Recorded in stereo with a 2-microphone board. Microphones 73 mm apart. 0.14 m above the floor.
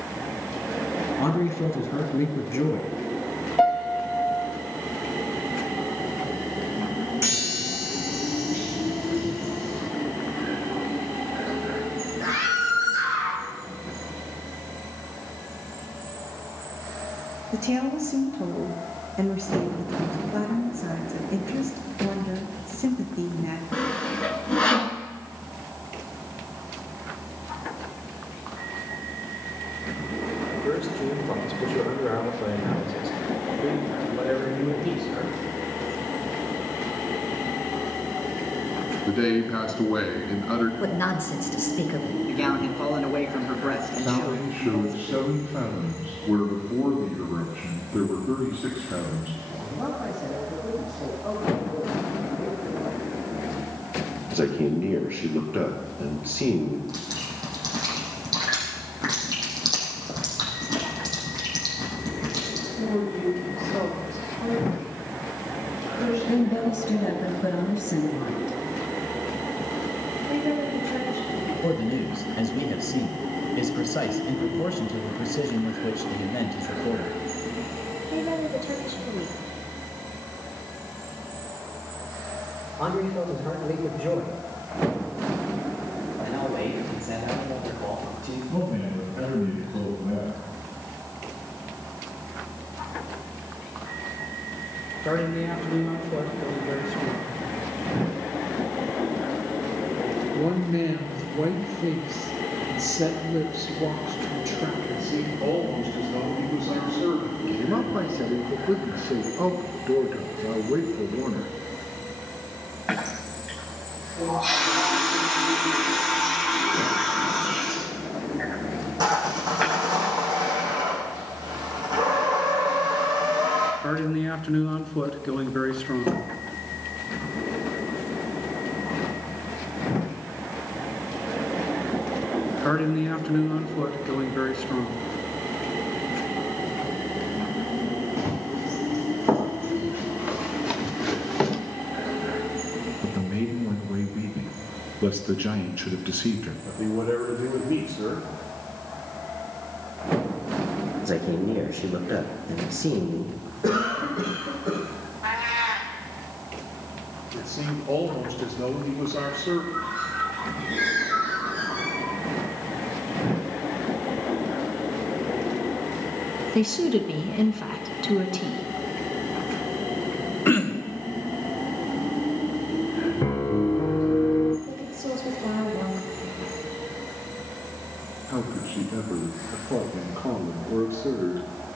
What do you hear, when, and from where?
1.2 s a man speaking: 40° left (ahead or behind), 1.7 m
3.6 s a piano: 5° left (ahead or behind), 1.4 m
7.2 s a chime: 40° right (ahead or behind), 6 m
12.2 s a scream: 60° right (ahead or behind), 8.5 m
17.5 s a woman speaking: 40° right (ahead or behind), 2.5 m
23.7 s sawing: 15° left (ahead or behind), 1.2 m
30.5 s a man speaking: 5° left (ahead or behind), 4 m
33.9 s a man speaking: 15° right (ahead or behind), 6 m
39.1 s a man speaking: 10° left (ahead or behind), 1.2 m
40.8 s a woman speaking: 35° left (ahead or behind), 1.4 m
42.3 s a man speaking: 10° left (ahead or behind), 1.4 m
44.0 s a man speaking: 25° right (ahead or behind), 3.5 m
49.6 s a man speaking: 10° right (ahead or behind), 8 m
54.3 s a man speaking: 30° right (ahead or behind), 2.5 m
56.9 s dripping: 70° right (ahead or behind), 4 m
62.8 s a woman speaking: 55° right (ahead or behind), 9 m
66.3 s a woman speaking: 30° left (ahead or behind), 1.9 m
70.3 s a woman speaking: 50° right (ahead or behind), 9 m
71.6 s a man speaking: 40° left (ahead or behind), 1.4 m
78.1 s a woman speaking: 50° right (ahead or behind), 2.5 m
82.8 s a man speaking: 20° right (ahead or behind), 8 m
86.2 s a man speaking: 50° right (ahead or behind), 4 m
88.5 s a man speaking: 40° right (ahead or behind), 7.5 m
95.0 s a man speaking: 5° left (ahead or behind), 4 m
100.3 s a woman speaking: 55° right (ahead or behind), 2.5 m
104.9 s a man speaking: 65° right (ahead or behind), 10 m
107.5 s a man speaking: 30° right (ahead or behind), 1.8 m
112.9 s a running tap: 10° right (ahead or behind), 7 m
119.0 s sawing: 80° right, 3 m
123.8 s a man speaking: 10° left (ahead or behind), 1.2 m
126.1 s knocking: 25° right (ahead or behind), 1.1 m
132.6 s a man speaking: 10° left (ahead or behind), 1.2 m
138.2 s running footsteps: 45° right (ahead or behind), 4 m; by 141.6 s 10° left (ahead or behind), 1.8 m
143.0 s a man speaking: 30° right (ahead or behind), 1.6 m
146.7 s a man speaking: 50° right (ahead or behind), 3 m
151.0 s a man speaking: 45° right (ahead or behind), 2.0 m
153.6 s a cough: 70° right (ahead or behind), 5.5 m
155.2 s a cat meowing: 60° right (ahead or behind), 2.5 m
157.3 s a man speaking: 50° right (ahead or behind), 3.5 m
159.7 s a bird: 25° right (ahead or behind), 4.5 m
166.6 s a woman speaking: 10° right (ahead or behind), 1.2 m
170.4 s throat clearing: 30° left (ahead or behind), 0.8 m
173.2 s a piano: 55° left (ahead or behind), 0.9 m
174.7 s a woman speaking: 50° right (ahead or behind), 3.5 m
178.3 s a man speaking: 40° right (ahead or behind), 4 m